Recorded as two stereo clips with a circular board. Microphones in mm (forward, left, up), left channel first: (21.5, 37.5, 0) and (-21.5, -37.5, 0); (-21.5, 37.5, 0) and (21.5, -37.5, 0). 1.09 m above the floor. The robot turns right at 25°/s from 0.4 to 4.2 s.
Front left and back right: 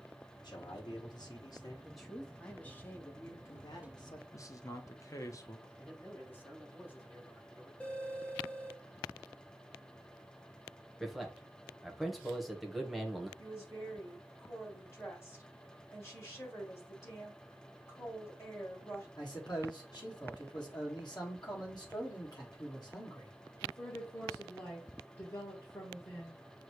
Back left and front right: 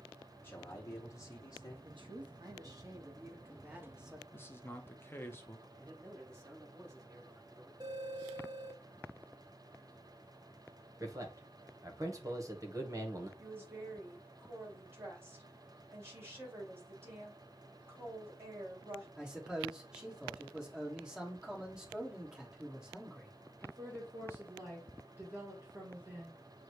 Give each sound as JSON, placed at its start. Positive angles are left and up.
{"t": 0.4, "sound": "a man speaking", "azimuth_deg": 60, "distance_m": 0.9}
{"t": 1.8, "sound": "a man speaking", "azimuth_deg": -35, "distance_m": 1.1}
{"t": 4.3, "sound": "a man speaking", "azimuth_deg": 70, "distance_m": 0.7}
{"t": 5.8, "sound": "a man speaking", "azimuth_deg": -5, "distance_m": 1.9}
{"t": 7.8, "sound": "a phone ringing", "azimuth_deg": -15, "distance_m": 1.2}
{"t": 11.0, "sound": "a man speaking", "azimuth_deg": -30, "distance_m": 1.0}
{"t": 13.4, "sound": "a woman speaking", "azimuth_deg": 5, "distance_m": 2.0}
{"t": 19.2, "sound": "a man speaking", "azimuth_deg": 25, "distance_m": 1.5}
{"t": 23.6, "sound": "a woman speaking", "azimuth_deg": 0, "distance_m": 1.2}